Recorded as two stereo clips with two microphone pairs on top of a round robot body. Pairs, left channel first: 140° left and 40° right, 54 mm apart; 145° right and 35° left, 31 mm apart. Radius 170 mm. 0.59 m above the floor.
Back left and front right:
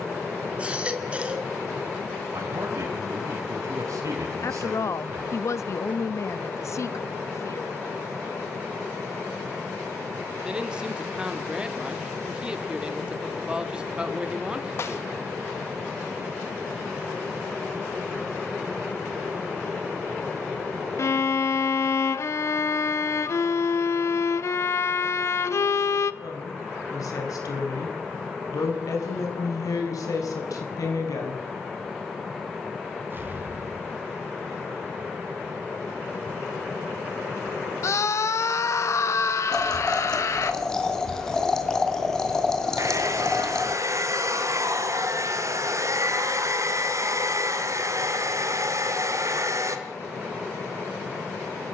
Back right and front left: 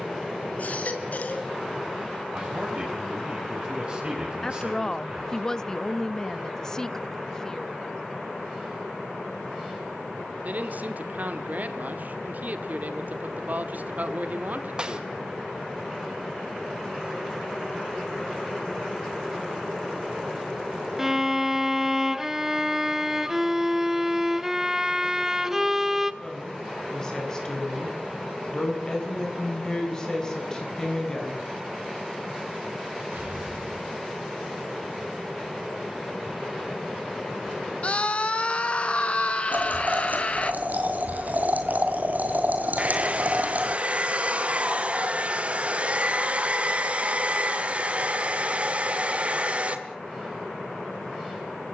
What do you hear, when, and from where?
0.6 s a baby crying: 110° right, 2.5 m
2.3 s a man speaking: 15° right, 5.5 m
4.4 s a woman speaking: 145° left, 1.0 m
10.4 s a man speaking: 35° left, 2 m
14.8 s a snare drum: 95° left, 1.6 m
21.0 s a violin: 110° left, 1.2 m
26.2 s a woman speaking: 145° left, 6.5 m
33.1 s an explosion: 15° left, 3 m
37.8 s a scream: 170° left, 3.5 m
39.5 s boiling: 60° left, 2.5 m
42.8 s a hair dryer: 10° right, 2 m